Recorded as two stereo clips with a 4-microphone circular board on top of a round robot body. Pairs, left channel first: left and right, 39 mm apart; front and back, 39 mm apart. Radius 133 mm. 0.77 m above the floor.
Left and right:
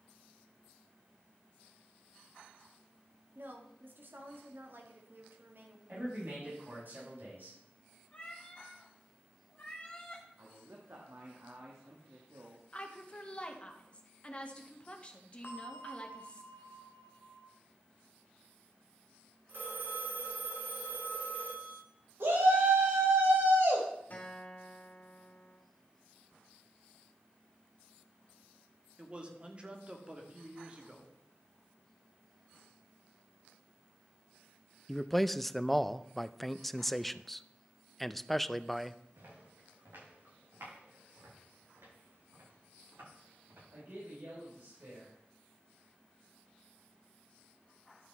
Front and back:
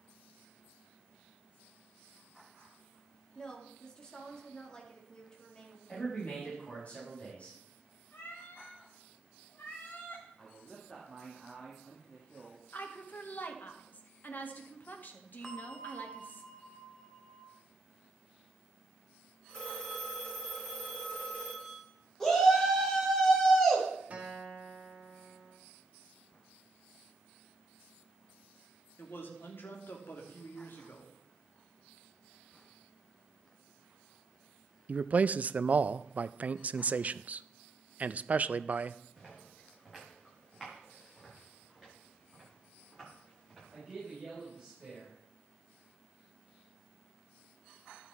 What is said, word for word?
No, Mister Stallings would not like it if we were to remain with him. Edward remained at court several days. I will lift up mine eyes unto the hills. I prefer light eyes. And as to complexion, do you know I like a... It was undreamt of but a few years ago. He replaces them all by faint sensations, and especially by I gave a yell of despair.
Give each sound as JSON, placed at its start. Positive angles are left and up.
{"t": 3.4, "sound": "a woman speaking", "azimuth_deg": -70, "distance_m": 2.0}
{"t": 5.9, "sound": "a man speaking", "azimuth_deg": -60, "distance_m": 5.5}
{"t": 8.1, "sound": "a cat meowing", "azimuth_deg": 30, "distance_m": 2.5}
{"t": 10.4, "sound": "a man speaking", "azimuth_deg": -95, "distance_m": 1.6}
{"t": 12.7, "sound": "a woman speaking", "azimuth_deg": 30, "distance_m": 1.8}
{"t": 15.4, "sound": "a bell", "azimuth_deg": 85, "distance_m": 1.6}
{"t": 19.5, "sound": "a phone ringing", "azimuth_deg": -70, "distance_m": 5.5}
{"t": 22.2, "sound": "a shout", "azimuth_deg": -85, "distance_m": 4.0}
{"t": 24.1, "sound": "a guitar", "azimuth_deg": 130, "distance_m": 2.0}
{"t": 29.0, "sound": "a man speaking", "azimuth_deg": -30, "distance_m": 1.8}
{"t": 34.9, "sound": "a man speaking", "azimuth_deg": 170, "distance_m": 0.5}
{"t": 39.2, "sound": "footsteps", "azimuth_deg": -90, "distance_m": 5.0}
{"t": 43.7, "sound": "a man speaking", "azimuth_deg": -110, "distance_m": 4.0}